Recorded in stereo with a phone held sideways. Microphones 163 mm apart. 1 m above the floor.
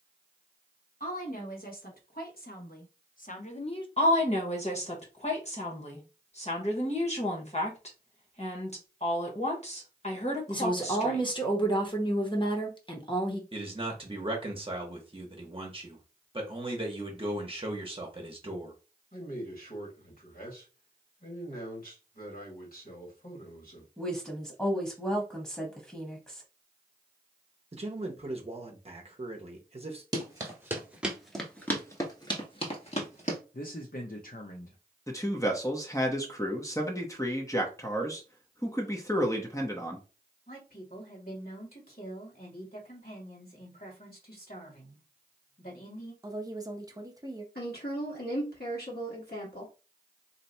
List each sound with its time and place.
1.0 s a woman speaking: 60° left (ahead or behind), 1.5 m; by 3.9 s 30° left (ahead or behind), 0.7 m
4.0 s a woman speaking: 40° left (ahead or behind), 1.2 m
10.5 s a woman speaking: 30° left (ahead or behind), 0.9 m
13.5 s a man speaking: 35° right (ahead or behind), 0.9 m
19.1 s a man speaking: 65° left (ahead or behind), 1.7 m
24.0 s a woman speaking: 5° left (ahead or behind), 0.9 m
27.7 s a man speaking: 40° right (ahead or behind), 0.7 m
30.1 s running footsteps: 25° right (ahead or behind), 1.2 m; by 33.4 s 50° left (ahead or behind), 1.4 m
33.5 s a man speaking: 60° left (ahead or behind), 0.6 m
35.1 s a man speaking: 20° left (ahead or behind), 0.7 m
40.5 s a woman speaking: 65° left (ahead or behind), 1.6 m
46.2 s a woman speaking: 20° right (ahead or behind), 0.6 m
47.5 s a woman speaking: 75° left (ahead or behind), 1.3 m